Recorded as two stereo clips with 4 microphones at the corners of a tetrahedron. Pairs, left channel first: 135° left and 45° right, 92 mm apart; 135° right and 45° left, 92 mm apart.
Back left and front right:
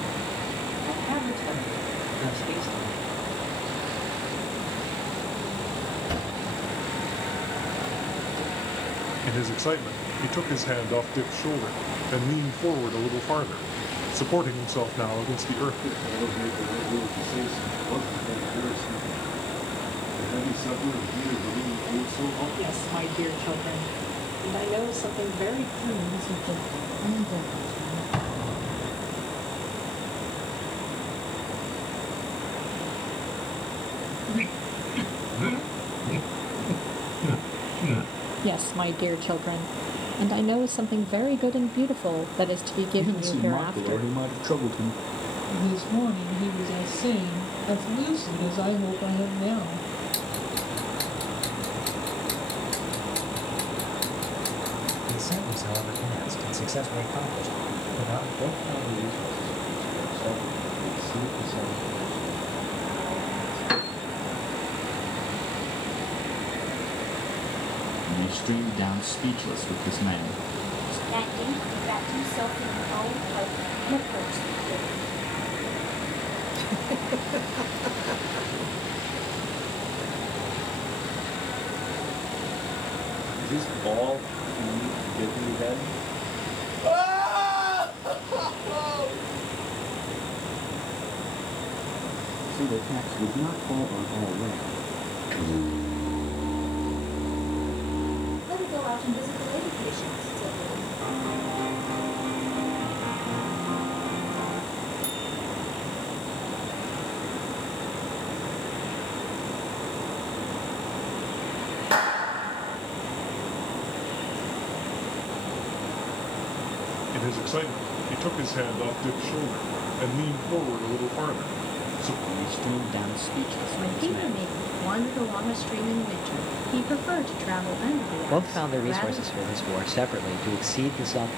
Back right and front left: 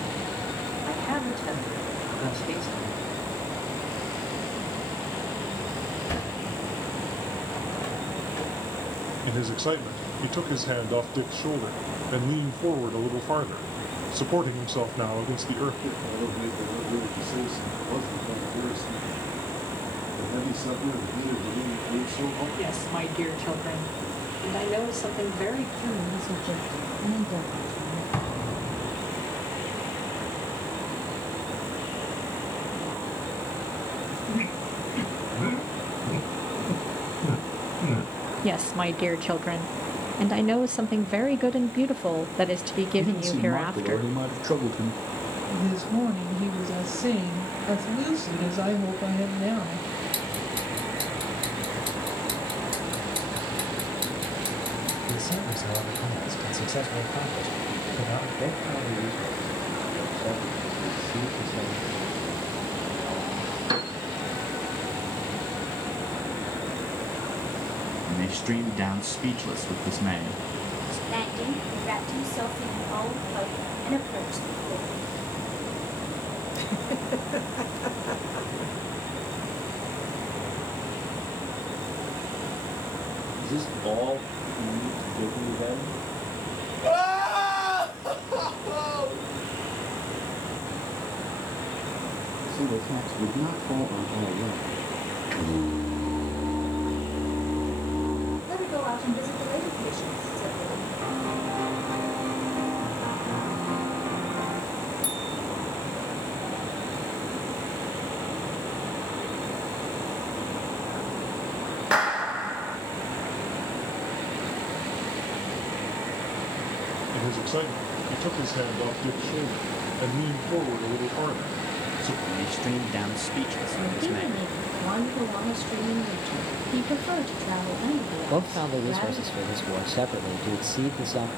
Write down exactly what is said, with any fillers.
I have attended Rusty's home. In his excitement, he took his hand off Dick's shoulder and leaned forward a little farther, supporting himself now against the earth. Yes, my dear children, and I know something very clean, such as Yes, my dear children, and I know something very good and beautiful that is to be given you hereafter. He might have troubled him. This morning he was as sane, as lucid as I hope I am now. The sentence, however, commenced and successfully accomplished, without both parties. And they streamed down speechless with dismay. That deep, wrapped himself in her own cloak and approached the door. Is this ball getting me head? So the tax would not fall on all right. Let her go out and visit the lady patients, said Lily. In his excitement, he took his hand off Dick's shoulder and leaned forward a little farther. So he streamed down speechless with dismay. Wandered along a stream in nature. He preferred to travel under the ice. Both found their resources for this war separately to exceed the sum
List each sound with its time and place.
0.8 s a man speaking: 50° right, 2.5 m
6.1 s a sliding door: 80° right, 1.9 m
9.3 s a man speaking: 75° left, 0.7 m
15.8 s a man speaking: 60° left, 1.6 m
22.6 s a woman speaking: 45° right, 3 m
25.8 s a woman speaking: 10° right, 1.6 m
28.1 s an explosion: 125° right, 1.2 m
34.3 s a squeak: 125° right, 1.0 m
38.4 s a woman speaking: 35° right, 0.6 m
43.0 s a man speaking: 5° right, 1.3 m
45.5 s a woman speaking: 105° left, 1.6 m
50.1 s ticking: 60° left, 4 m
55.1 s a man speaking: 100° right, 1.0 m
58.4 s a man speaking: 35° right, 1.1 m
63.7 s a piano: 35° left, 2 m
68.1 s a man speaking: 110° left, 1.7 m
71.1 s a woman speaking: 45° right, 3 m
76.5 s a giggle: 85° right, 1.0 m
83.4 s a man speaking: 30° left, 2.5 m
86.8 s crying: 45° right, 4 m
92.4 s a man speaking: 15° left, 0.9 m
95.3 s singing: 50° right, 3.5 m
98.5 s a woman speaking: 85° right, 3.5 m
101.0 s a piano: 10° right, 1.8 m
105.0 s a bell: 10° left, 3 m
111.9 s a clap: 35° right, 1.5 m
117.1 s a man speaking: 35° left, 1.3 m
122.3 s a man speaking: 50° right, 0.7 m
123.8 s a woman speaking: 55° left, 1.6 m
128.3 s a man speaking: 35° left, 0.6 m